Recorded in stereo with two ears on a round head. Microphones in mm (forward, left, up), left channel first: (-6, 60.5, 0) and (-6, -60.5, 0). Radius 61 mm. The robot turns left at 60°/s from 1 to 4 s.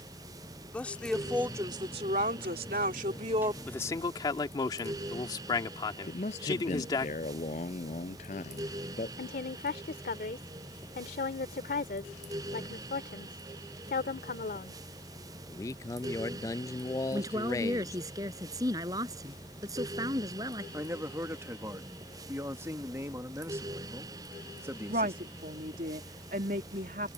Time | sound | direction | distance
0.7 | a woman speaking | 10° left | ?
3.7 | a man speaking | 10° left (ahead or behind) | ?
6.1 | a man speaking | 55° left (ahead or behind) | ?
9.2 | a woman speaking | 80° left | ?
15.5 | a man speaking | 25° left (ahead or behind) | ?
17.1 | a man speaking | 25° right (ahead or behind) | ?
20.7 | a man speaking | 20° right (ahead or behind) | ?
24.9 | a woman speaking | 75° right (ahead or behind) | ?